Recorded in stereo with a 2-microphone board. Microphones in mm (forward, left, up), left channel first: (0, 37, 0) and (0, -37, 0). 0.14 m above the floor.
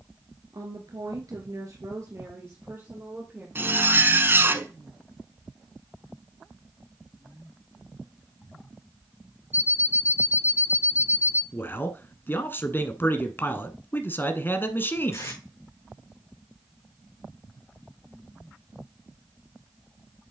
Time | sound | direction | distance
0.5 | a woman speaking | 60° right (ahead or behind) | 1.9 m
3.5 | a zipper | 30° right (ahead or behind) | 0.9 m
9.5 | an alarm clock | 45° left (ahead or behind) | 1.0 m
11.5 | a man speaking | 30° left (ahead or behind) | 1.2 m
15.1 | tape being pulled | 45° left (ahead or behind) | 6 m